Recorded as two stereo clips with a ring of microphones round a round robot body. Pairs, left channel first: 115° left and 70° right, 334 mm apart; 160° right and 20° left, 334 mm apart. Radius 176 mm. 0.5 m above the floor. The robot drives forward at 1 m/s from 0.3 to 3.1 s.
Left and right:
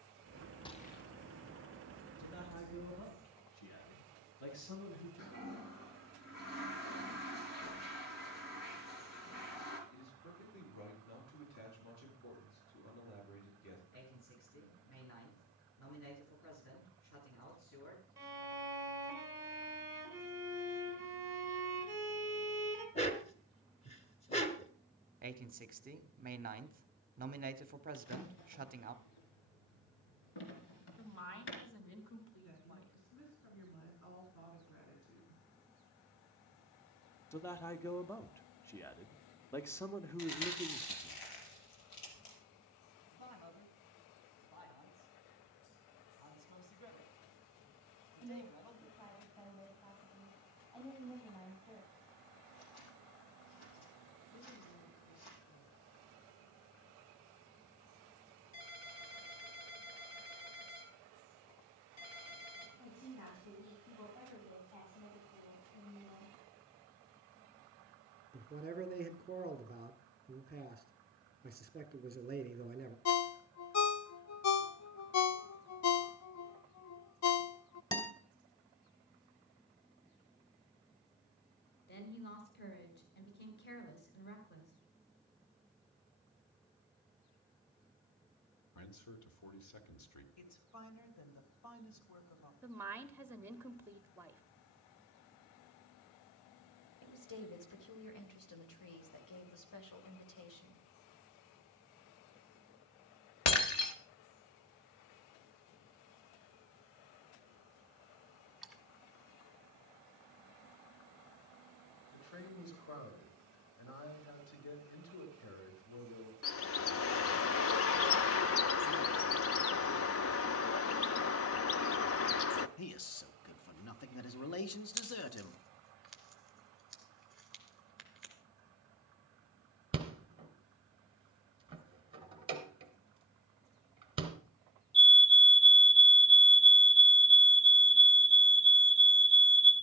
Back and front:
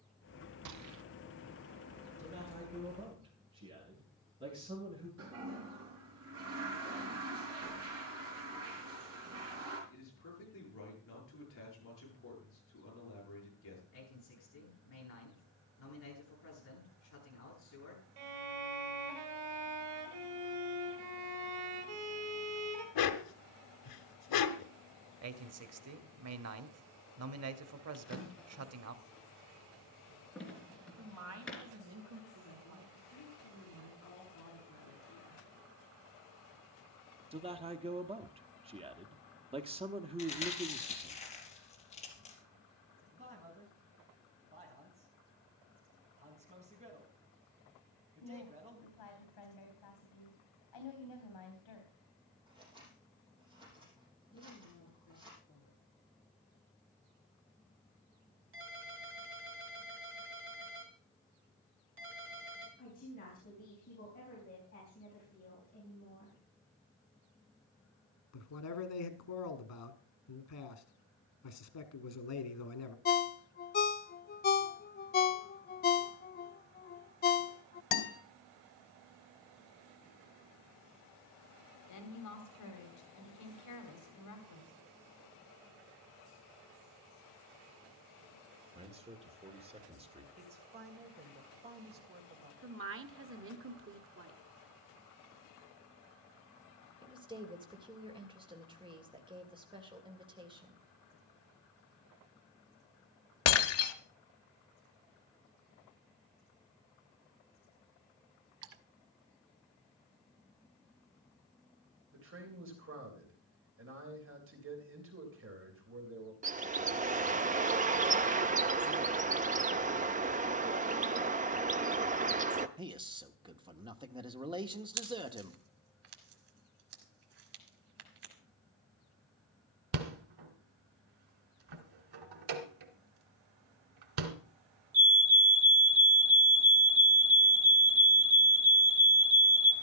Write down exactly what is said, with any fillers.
Isn't that how girls are? She added, like someone who... It is perfectly right not to attach much importance to unelaborated gifts. eighteen sixty, May ninth. Nominated for president, shutting out Seward. eighteen sixty, May ninth. Nominated for president, shutting up. The mind is an incomplete light. Please tell your mind all thought of gratitude. So that I go about, she added, like someone who is looking... Bye, Albert. Bye, Hans. Hans knows the drill. Good day, Gretel. Replied her friend very placidly. I know you never mind dirt. I do not believe he will ever be a fashion of appeal in Needle. But whatever they had quarreled about in the past, I suspect it was a lady, though I never... Then he lost courage and became careless and reckless. Transfer to forty-second Street. It's finer than the finest work of art. The mind has an incomplete light. It was David's peculiar interest in the trees that gave the special invitation. The train was crowded, and I had to get into a carriage where there were... He is so good for nothing that his relations desert him.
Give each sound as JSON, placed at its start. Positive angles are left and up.
{"t": 0.7, "sound": "a gunshot", "azimuth_deg": 40, "distance_m": 0.8}
{"t": 2.2, "sound": "a man speaking", "azimuth_deg": 90, "distance_m": 9.5}
{"t": 5.2, "sound": "a toilet flushing", "azimuth_deg": 70, "distance_m": 5.0}
{"t": 9.9, "sound": "a man speaking", "azimuth_deg": 155, "distance_m": 8.5}
{"t": 13.9, "sound": "a man speaking", "azimuth_deg": 155, "distance_m": 9.5}
{"t": 18.2, "sound": "a violin", "azimuth_deg": 15, "distance_m": 3.5}
{"t": 22.9, "sound": "a dog barking", "azimuth_deg": -175, "distance_m": 1.3}
{"t": 25.2, "sound": "a man speaking", "azimuth_deg": -10, "distance_m": 1.2}
{"t": 27.9, "sound": "a drawer", "azimuth_deg": 115, "distance_m": 3.5}
{"t": 31.0, "sound": "a woman speaking", "azimuth_deg": 65, "distance_m": 3.5}
{"t": 32.4, "sound": "a woman speaking", "azimuth_deg": 155, "distance_m": 5.0}
{"t": 37.3, "sound": "a man speaking", "azimuth_deg": 45, "distance_m": 1.0}
{"t": 40.2, "sound": "chewing", "azimuth_deg": 130, "distance_m": 3.5}
{"t": 43.1, "sound": "a man speaking", "azimuth_deg": 90, "distance_m": 5.0}
{"t": 48.2, "sound": "a woman speaking", "azimuth_deg": -175, "distance_m": 3.0}
{"t": 52.5, "sound": "scissors", "azimuth_deg": 100, "distance_m": 5.5}
{"t": 54.3, "sound": "a woman speaking", "azimuth_deg": 135, "distance_m": 7.0}
{"t": 58.5, "sound": "a ringtone", "azimuth_deg": 75, "distance_m": 5.0}
{"t": 62.8, "sound": "a woman speaking", "azimuth_deg": 140, "distance_m": 5.0}
{"t": 68.3, "sound": "a man speaking", "azimuth_deg": -145, "distance_m": 1.4}
{"t": 73.0, "sound": "a ringtone", "azimuth_deg": 145, "distance_m": 0.6}
{"t": 77.9, "sound": "a guitar", "azimuth_deg": -170, "distance_m": 2.5}
{"t": 81.9, "sound": "a woman speaking", "azimuth_deg": 170, "distance_m": 2.5}
{"t": 88.8, "sound": "a man speaking", "azimuth_deg": 90, "distance_m": 1.9}
{"t": 90.4, "sound": "a woman speaking", "azimuth_deg": 80, "distance_m": 2.5}
{"t": 92.6, "sound": "a woman speaking", "azimuth_deg": 10, "distance_m": 1.4}
{"t": 97.0, "sound": "a woman speaking", "azimuth_deg": 95, "distance_m": 2.5}
{"t": 103.5, "sound": "breaking glass", "azimuth_deg": 155, "distance_m": 1.7}
{"t": 108.6, "sound": "a splash", "azimuth_deg": 20, "distance_m": 0.8}
{"t": 112.1, "sound": "a man speaking", "azimuth_deg": 70, "distance_m": 3.5}
{"t": 116.4, "sound": "a bird", "azimuth_deg": 80, "distance_m": 0.7}
{"t": 122.8, "sound": "a man speaking", "azimuth_deg": 95, "distance_m": 1.0}
{"t": 125.0, "sound": "a pop", "azimuth_deg": 25, "distance_m": 2.0}
{"t": 129.9, "sound": "a rattle", "azimuth_deg": 5, "distance_m": 1.4}
{"t": 134.9, "sound": "a fire alarm", "azimuth_deg": 45, "distance_m": 3.5}